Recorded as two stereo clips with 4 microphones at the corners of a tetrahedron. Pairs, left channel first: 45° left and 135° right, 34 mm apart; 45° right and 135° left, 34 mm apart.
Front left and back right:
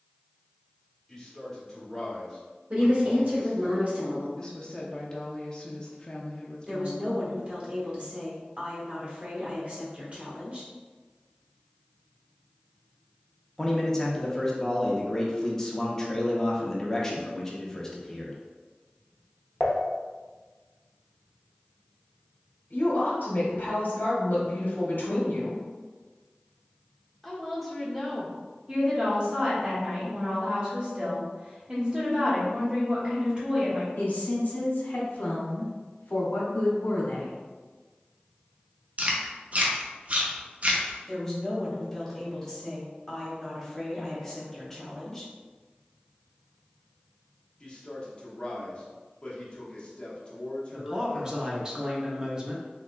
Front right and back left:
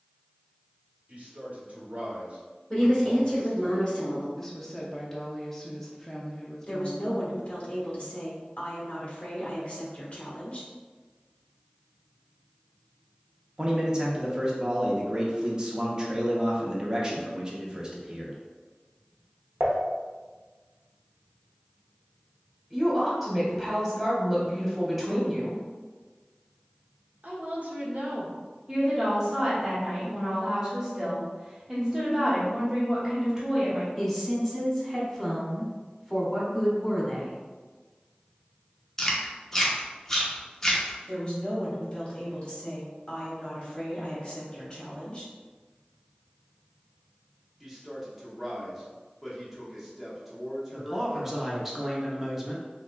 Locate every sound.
1.1 s a man speaking: 115° left, 1.4 m
2.7 s a woman speaking: 110° right, 1.6 m
4.4 s a woman speaking: 30° left, 0.6 m
6.7 s a woman speaking: 95° right, 1.3 m
13.6 s a man speaking: 110° left, 0.7 m
19.6 s dishes clattering: 125° left, 0.7 m
22.7 s a woman speaking: 55° left, 1.4 m
27.2 s a woman speaking: 130° left, 1.1 m
28.7 s a woman speaking: 170° right, 1.3 m
34.0 s a woman speaking: 45° left, 1.3 m
39.0 s chewing: 120° right, 0.6 m
41.1 s a woman speaking: 20° right, 1.2 m
47.6 s a man speaking: 70° left, 1.0 m
50.7 s a man speaking: 165° right, 0.7 m